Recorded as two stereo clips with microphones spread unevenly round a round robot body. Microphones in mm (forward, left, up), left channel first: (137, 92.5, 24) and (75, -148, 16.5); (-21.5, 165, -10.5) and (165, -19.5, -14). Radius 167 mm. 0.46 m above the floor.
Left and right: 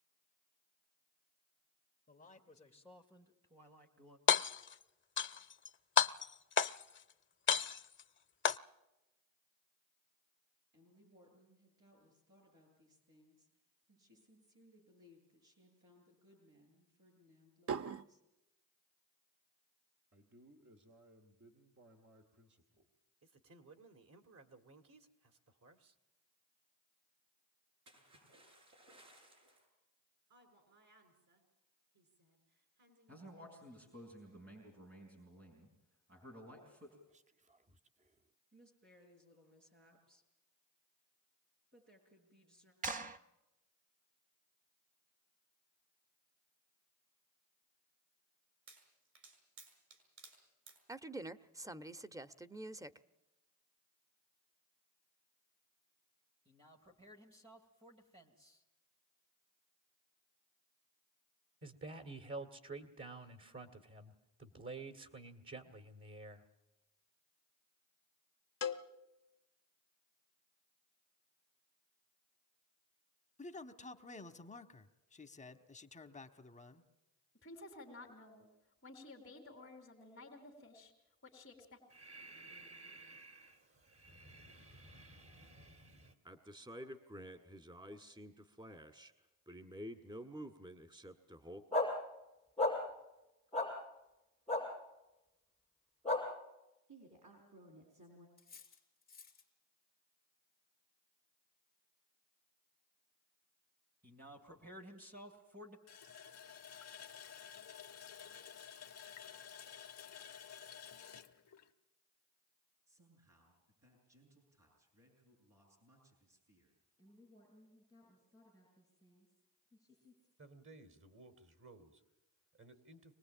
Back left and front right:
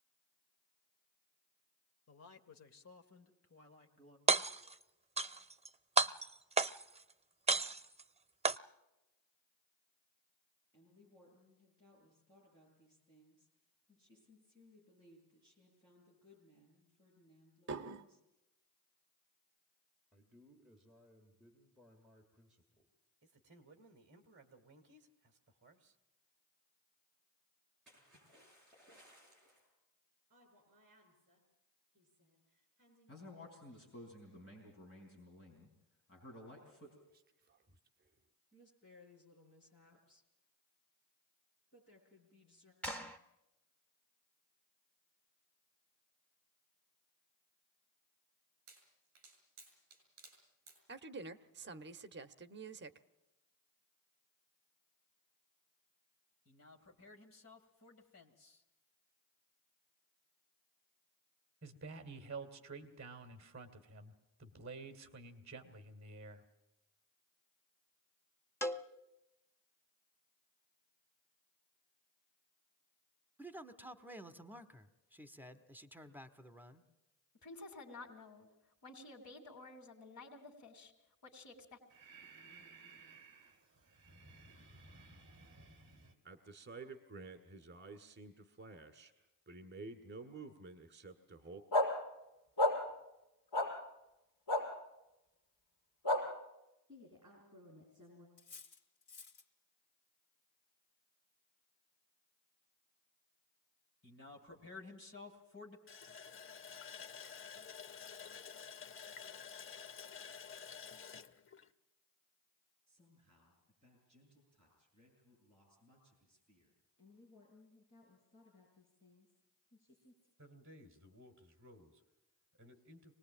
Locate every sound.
2.1 s a man speaking: 135° left, 1.6 m; by 4.2 s 155° right, 2.0 m
4.3 s hammering: 25° left, 0.6 m
10.7 s a woman speaking: 145° right, 9 m
17.7 s dishes clattering: 90° right, 0.7 m
20.1 s a man speaking: 135° right, 1.8 m
23.2 s a man speaking: 95° right, 1.9 m
27.9 s a splash: 135° right, 7.5 m
30.3 s a woman speaking: 110° right, 7 m
33.1 s a man speaking: 165° right, 4 m
37.1 s whispering: 70° right, 0.8 m
38.5 s a woman speaking: 165° right, 6 m
42.8 s a clap: 140° right, 0.7 m
48.7 s a pop: 100° right, 6.5 m
50.9 s a woman speaking: 35° right, 0.8 m
56.5 s a man speaking: 175° right, 2.5 m
61.6 s a man speaking: 95° right, 1.9 m
68.6 s a cowbell: 55° left, 1.1 m
73.4 s a man speaking: 35° left, 1.3 m
77.3 s a woman speaking: 130° left, 2.5 m
81.9 s breathing: 95° right, 2.5 m
86.2 s a man speaking: 45° right, 1.6 m
91.7 s a dog barking: 165° left, 5.5 m
96.9 s a woman speaking: 125° right, 4.5 m
98.4 s cutlery clinking: 150° left, 3 m
104.0 s a man speaking: 165° right, 2.5 m
105.9 s a running tap: 95° left, 0.9 m
112.9 s a man speaking: 145° right, 7.5 m
117.0 s a woman speaking: straight behind, 6 m
120.4 s a man speaking: 85° right, 2 m